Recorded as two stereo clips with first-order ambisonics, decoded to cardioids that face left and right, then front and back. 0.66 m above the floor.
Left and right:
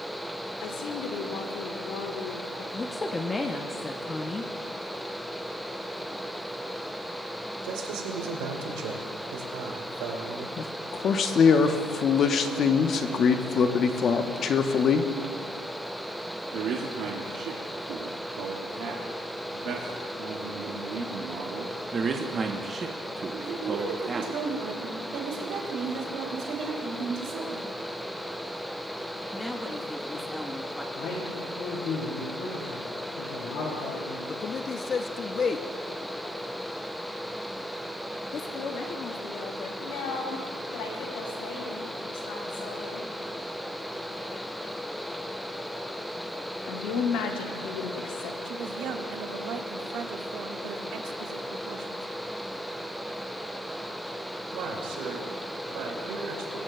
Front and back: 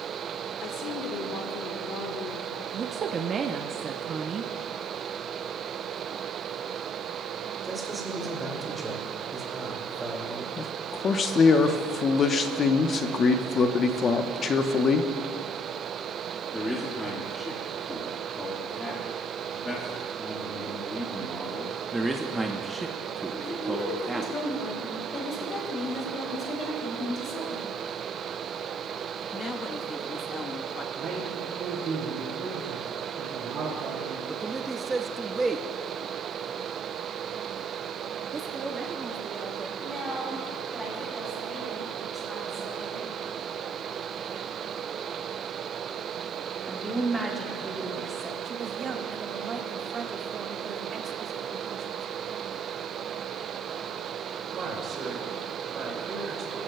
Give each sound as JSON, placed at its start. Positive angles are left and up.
{"t": 0.6, "sound": "a woman speaking", "azimuth_deg": 50, "distance_m": 1.5}
{"t": 2.7, "sound": "a woman speaking", "azimuth_deg": 155, "distance_m": 0.6}
{"t": 7.6, "sound": "a man speaking", "azimuth_deg": -100, "distance_m": 2.5}
{"t": 10.6, "sound": "a man speaking", "azimuth_deg": 45, "distance_m": 0.8}
{"t": 16.5, "sound": "a man speaking", "azimuth_deg": -75, "distance_m": 1.4}
{"t": 21.9, "sound": "a man speaking", "azimuth_deg": -110, "distance_m": 0.7}
{"t": 23.4, "sound": "a woman speaking", "azimuth_deg": -55, "distance_m": 3.0}
{"t": 29.3, "sound": "a woman speaking", "azimuth_deg": 5, "distance_m": 0.9}
{"t": 30.9, "sound": "a man speaking", "azimuth_deg": 125, "distance_m": 2.5}
{"t": 34.3, "sound": "a man speaking", "azimuth_deg": 115, "distance_m": 0.5}
{"t": 38.3, "sound": "a woman speaking", "azimuth_deg": 115, "distance_m": 1.3}
{"t": 39.8, "sound": "a woman speaking", "azimuth_deg": 90, "distance_m": 4.5}
{"t": 46.7, "sound": "a woman speaking", "azimuth_deg": 95, "distance_m": 1.4}
{"t": 48.5, "sound": "a woman speaking", "azimuth_deg": -120, "distance_m": 1.3}
{"t": 54.5, "sound": "a man speaking", "azimuth_deg": -120, "distance_m": 3.0}